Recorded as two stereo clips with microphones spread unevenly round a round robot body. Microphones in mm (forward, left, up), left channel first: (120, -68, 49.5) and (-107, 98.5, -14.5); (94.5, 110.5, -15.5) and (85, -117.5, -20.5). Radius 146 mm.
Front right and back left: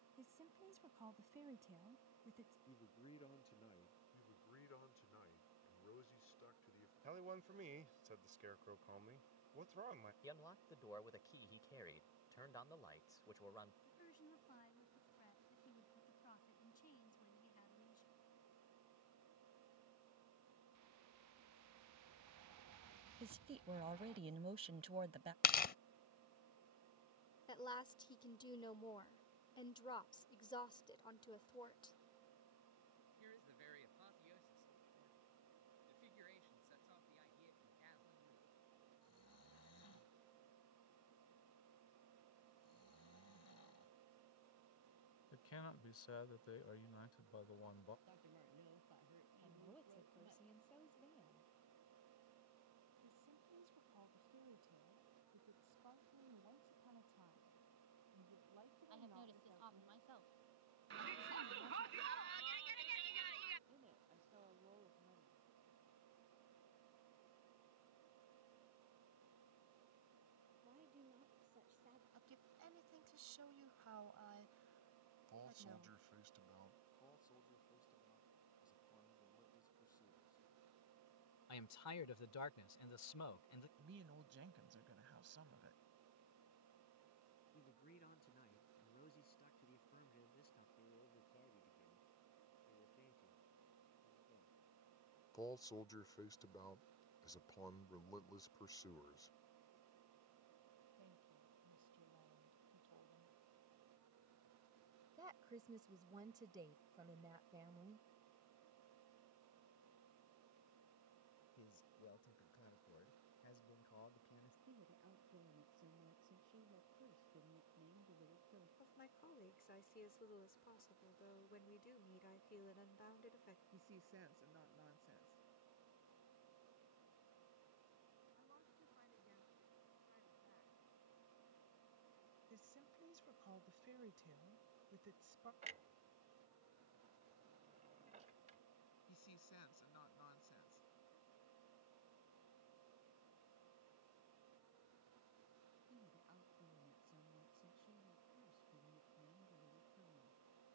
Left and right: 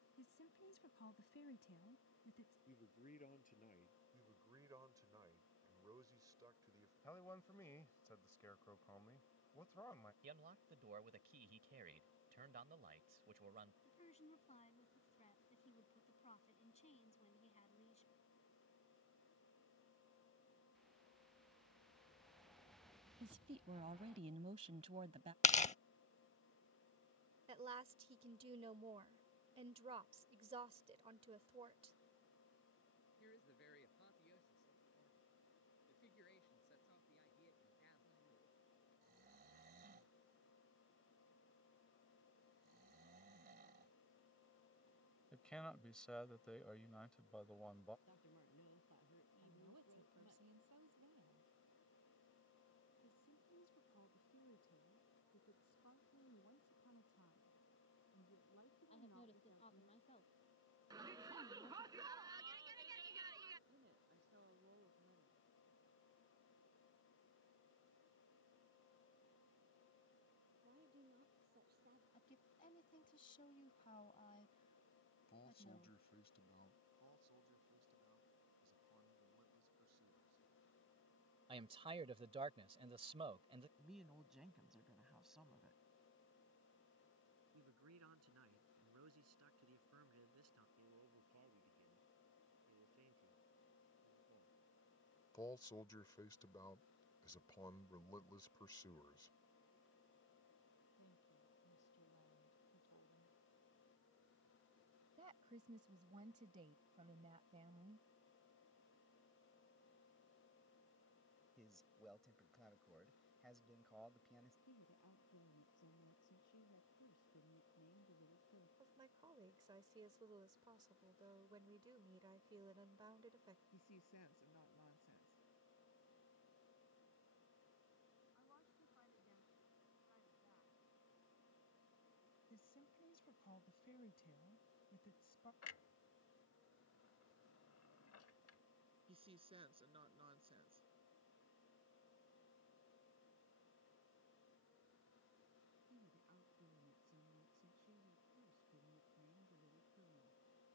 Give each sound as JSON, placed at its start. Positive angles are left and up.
{"t": 0.2, "sound": "a woman speaking", "azimuth_deg": 70}
{"t": 2.7, "sound": "a man speaking", "azimuth_deg": 35}
{"t": 4.1, "sound": "a man speaking", "azimuth_deg": -35}
{"t": 7.0, "sound": "a man speaking", "azimuth_deg": 160}
{"t": 10.2, "sound": "a man speaking", "azimuth_deg": -125}
{"t": 13.8, "sound": "a woman speaking", "azimuth_deg": 30}
{"t": 20.8, "sound": "a whoosh", "azimuth_deg": 175}
{"t": 23.2, "sound": "a woman speaking", "azimuth_deg": -155}
{"t": 25.4, "sound": "tearing paper", "azimuth_deg": 25}
{"t": 27.5, "sound": "a woman speaking", "azimuth_deg": -120}
{"t": 33.2, "sound": "a woman speaking", "azimuth_deg": 145}
{"t": 39.0, "sound": "snoring", "azimuth_deg": -65}
{"t": 45.3, "sound": "a man speaking", "azimuth_deg": 0}
{"t": 48.1, "sound": "a man speaking", "azimuth_deg": 125}
{"t": 49.4, "sound": "a woman speaking", "azimuth_deg": -120}
{"t": 53.0, "sound": "a woman speaking", "azimuth_deg": 135}
{"t": 58.9, "sound": "a woman speaking", "azimuth_deg": 160}
{"t": 60.9, "sound": "a shout", "azimuth_deg": -170}
{"t": 63.7, "sound": "a woman speaking", "azimuth_deg": -150}
{"t": 70.6, "sound": "a woman speaking", "azimuth_deg": -150}
{"t": 72.1, "sound": "a woman speaking", "azimuth_deg": 150}
{"t": 75.3, "sound": "a man speaking", "azimuth_deg": 145}
{"t": 77.0, "sound": "a man speaking", "azimuth_deg": -115}
{"t": 81.5, "sound": "a man speaking", "azimuth_deg": -40}
{"t": 83.8, "sound": "a woman speaking", "azimuth_deg": 180}
{"t": 87.5, "sound": "a man speaking", "azimuth_deg": -100}
{"t": 90.8, "sound": "a man speaking", "azimuth_deg": -95}
{"t": 95.3, "sound": "a man speaking", "azimuth_deg": 55}
{"t": 101.0, "sound": "a woman speaking", "azimuth_deg": 125}
{"t": 105.2, "sound": "a woman speaking", "azimuth_deg": -150}
{"t": 111.6, "sound": "a man speaking", "azimuth_deg": 0}
{"t": 114.7, "sound": "a woman speaking", "azimuth_deg": 100}
{"t": 118.8, "sound": "a woman speaking", "azimuth_deg": -70}
{"t": 123.7, "sound": "a woman speaking", "azimuth_deg": 100}
{"t": 128.3, "sound": "a woman speaking", "azimuth_deg": 100}
{"t": 132.5, "sound": "a woman speaking", "azimuth_deg": 135}
{"t": 135.6, "sound": "a clunk", "azimuth_deg": 85}
{"t": 139.1, "sound": "a woman speaking", "azimuth_deg": -25}
{"t": 145.9, "sound": "a woman speaking", "azimuth_deg": -150}